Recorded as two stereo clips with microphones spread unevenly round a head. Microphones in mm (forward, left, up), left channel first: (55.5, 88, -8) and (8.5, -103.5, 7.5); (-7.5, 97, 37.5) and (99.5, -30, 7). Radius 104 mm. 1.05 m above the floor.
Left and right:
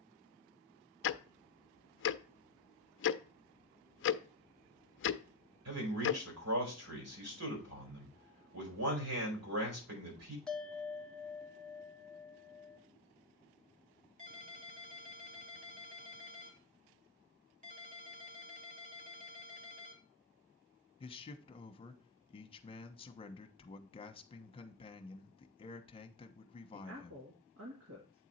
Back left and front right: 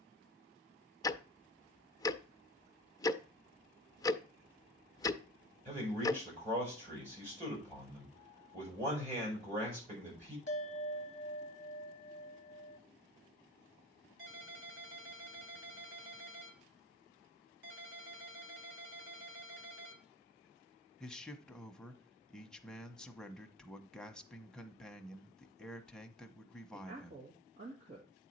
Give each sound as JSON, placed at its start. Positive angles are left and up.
{"t": 1.0, "sound": "ticking", "azimuth_deg": 75, "distance_m": 0.5}
{"t": 5.7, "sound": "a man speaking", "azimuth_deg": -110, "distance_m": 5.0}
{"t": 10.5, "sound": "a bell", "azimuth_deg": 165, "distance_m": 0.8}
{"t": 14.2, "sound": "a ringtone", "azimuth_deg": -55, "distance_m": 2.0}
{"t": 21.0, "sound": "a man speaking", "azimuth_deg": 35, "distance_m": 1.0}
{"t": 26.7, "sound": "a woman speaking", "azimuth_deg": -90, "distance_m": 1.6}